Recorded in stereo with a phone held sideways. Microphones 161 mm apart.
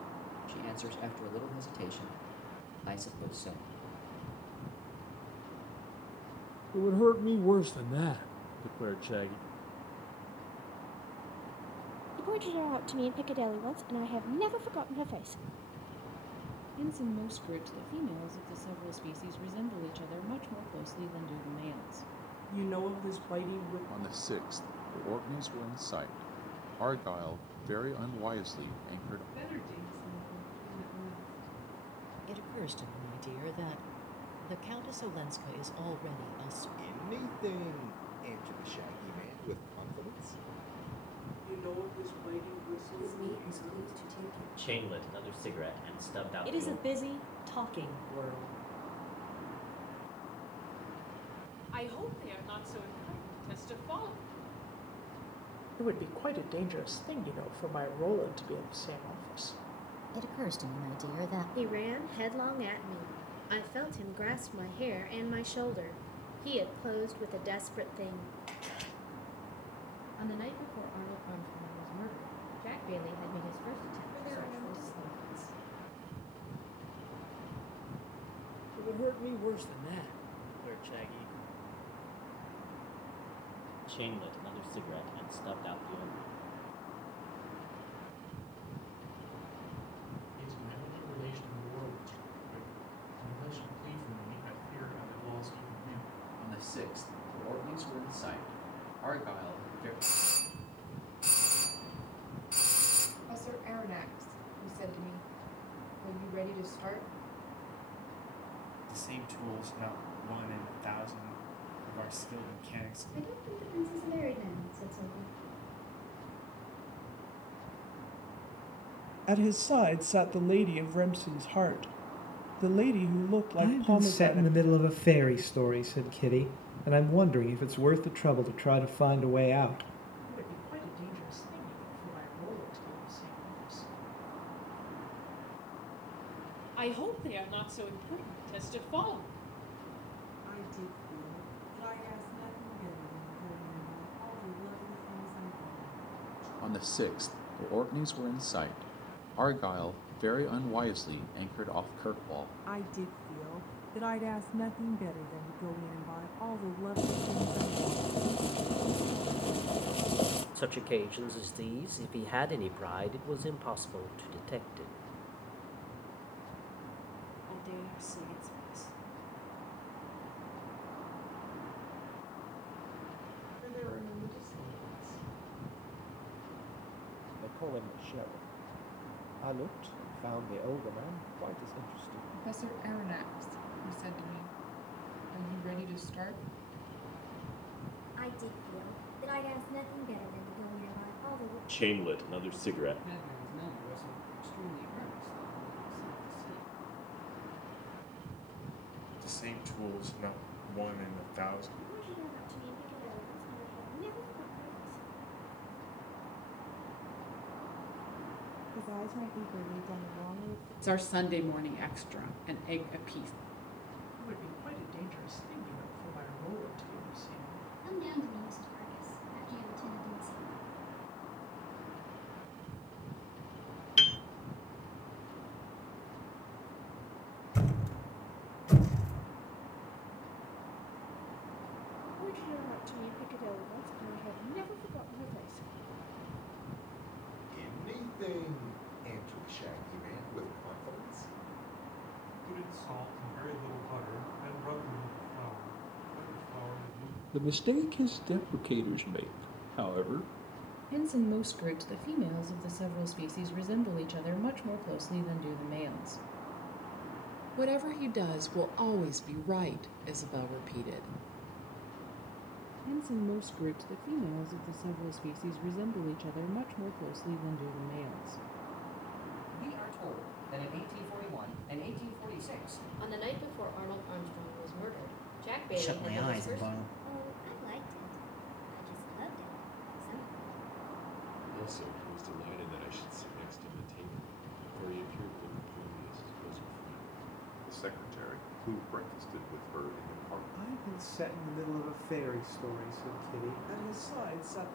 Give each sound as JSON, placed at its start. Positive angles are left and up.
{"t": 0.5, "sound": "a man speaking", "side_deg": 60, "distance_m": 2.0}
{"t": 6.7, "sound": "a man speaking", "side_deg": 30, "distance_m": 0.6}
{"t": 12.2, "sound": "a woman speaking", "side_deg": -35, "distance_m": 0.5}
{"t": 16.8, "sound": "a woman speaking", "side_deg": -40, "distance_m": 1.3}
{"t": 22.5, "sound": "a woman speaking", "side_deg": 20, "distance_m": 1.3}
{"t": 23.9, "sound": "a man speaking", "side_deg": -25, "distance_m": 0.6}
{"t": 29.3, "sound": "a woman speaking", "side_deg": -40, "distance_m": 8.0}
{"t": 32.3, "sound": "a woman speaking", "side_deg": -45, "distance_m": 0.8}
{"t": 36.8, "sound": "a man speaking", "side_deg": -50, "distance_m": 1.2}
{"t": 41.4, "sound": "a woman speaking", "side_deg": -20, "distance_m": 9.0}
{"t": 43.0, "sound": "a woman speaking", "side_deg": -30, "distance_m": 6.0}
{"t": 44.6, "sound": "a man speaking", "side_deg": 10, "distance_m": 3.5}
{"t": 46.5, "sound": "a woman speaking", "side_deg": -40, "distance_m": 2.0}
{"t": 51.7, "sound": "a woman speaking", "side_deg": 0, "distance_m": 3.5}
{"t": 55.8, "sound": "a woman speaking", "side_deg": 25, "distance_m": 1.7}
{"t": 60.1, "sound": "a woman speaking", "side_deg": -25, "distance_m": 0.7}
{"t": 61.5, "sound": "a woman speaking", "side_deg": -60, "distance_m": 1.4}
{"t": 68.5, "sound": "a camera shutter", "side_deg": -5, "distance_m": 4.0}
{"t": 70.2, "sound": "a woman speaking", "side_deg": 70, "distance_m": 1.2}
{"t": 74.1, "sound": "a woman speaking", "side_deg": -25, "distance_m": 4.0}
{"t": 78.8, "sound": "a man speaking", "side_deg": 55, "distance_m": 1.3}
{"t": 83.9, "sound": "a man speaking", "side_deg": 30, "distance_m": 1.1}
{"t": 90.4, "sound": "a man speaking", "side_deg": -25, "distance_m": 8.0}
{"t": 96.4, "sound": "a man speaking", "side_deg": -10, "distance_m": 6.0}
{"t": 100.0, "sound": "a doorbell", "side_deg": 55, "distance_m": 2.5}
{"t": 103.2, "sound": "a woman speaking", "side_deg": -20, "distance_m": 9.5}
{"t": 108.9, "sound": "a man speaking", "side_deg": -50, "distance_m": 2.5}
{"t": 113.1, "sound": "a woman speaking", "side_deg": -50, "distance_m": 4.0}
{"t": 119.3, "sound": "a woman speaking", "side_deg": -50, "distance_m": 0.9}
{"t": 123.6, "sound": "a man speaking", "side_deg": 60, "distance_m": 1.2}
{"t": 130.3, "sound": "a woman speaking", "side_deg": -25, "distance_m": 6.5}
{"t": 136.8, "sound": "a woman speaking", "side_deg": 45, "distance_m": 2.5}
{"t": 140.4, "sound": "a woman speaking", "side_deg": -40, "distance_m": 6.0}
{"t": 146.6, "sound": "a man speaking", "side_deg": 25, "distance_m": 0.9}
{"t": 152.7, "sound": "a woman speaking", "side_deg": 10, "distance_m": 0.6}
{"t": 157.0, "sound": "boiling", "side_deg": 35, "distance_m": 0.9}
{"t": 160.6, "sound": "a man speaking", "side_deg": -10, "distance_m": 0.9}
{"t": 167.5, "sound": "a woman speaking", "side_deg": 45, "distance_m": 2.5}
{"t": 173.6, "sound": "a woman speaking", "side_deg": -30, "distance_m": 5.0}
{"t": 177.4, "sound": "a man speaking", "side_deg": -50, "distance_m": 0.6}
{"t": 182.3, "sound": "a woman speaking", "side_deg": -60, "distance_m": 1.7}
{"t": 188.2, "sound": "a woman speaking", "side_deg": 80, "distance_m": 3.5}
{"t": 191.7, "sound": "a man speaking", "side_deg": 50, "distance_m": 1.9}
{"t": 193.0, "sound": "a man speaking", "side_deg": -35, "distance_m": 9.5}
{"t": 199.2, "sound": "a man speaking", "side_deg": 70, "distance_m": 1.6}
{"t": 201.8, "sound": "a woman speaking", "side_deg": -45, "distance_m": 7.0}
{"t": 208.8, "sound": "a woman speaking", "side_deg": -25, "distance_m": 1.0}
{"t": 210.8, "sound": "a woman speaking", "side_deg": 85, "distance_m": 1.5}
{"t": 214.2, "sound": "a woman speaking", "side_deg": -5, "distance_m": 6.5}
{"t": 217.8, "sound": "a woman speaking", "side_deg": -5, "distance_m": 6.5}
{"t": 224.0, "sound": "a piano", "side_deg": 45, "distance_m": 0.8}
{"t": 227.6, "sound": "a thud", "side_deg": 20, "distance_m": 1.9}
{"t": 232.1, "sound": "a woman speaking", "side_deg": 75, "distance_m": 2.5}
{"t": 237.5, "sound": "a man speaking", "side_deg": 10, "distance_m": 4.5}
{"t": 242.4, "sound": "a man speaking", "side_deg": -15, "distance_m": 9.0}
{"t": 247.3, "sound": "a man speaking", "side_deg": -35, "distance_m": 1.0}
{"t": 250.9, "sound": "a woman speaking", "side_deg": -60, "distance_m": 1.5}
{"t": 257.6, "sound": "a woman speaking", "side_deg": -80, "distance_m": 0.9}
{"t": 262.9, "sound": "a woman speaking", "side_deg": -60, "distance_m": 0.7}
{"t": 269.5, "sound": "a man speaking", "side_deg": -35, "distance_m": 8.0}
{"t": 273.0, "sound": "a woman speaking", "side_deg": 30, "distance_m": 4.0}
{"t": 275.7, "sound": "a man speaking", "side_deg": 65, "distance_m": 2.5}
{"t": 277.1, "sound": "a woman speaking", "side_deg": -50, "distance_m": 2.5}
{"t": 281.5, "sound": "a man speaking", "side_deg": -60, "distance_m": 2.5}
{"t": 287.7, "sound": "a man speaking", "side_deg": 25, "distance_m": 2.5}
{"t": 290.5, "sound": "a man speaking", "side_deg": 20, "distance_m": 2.5}
{"t": 293.7, "sound": "a woman speaking", "side_deg": -25, "distance_m": 4.0}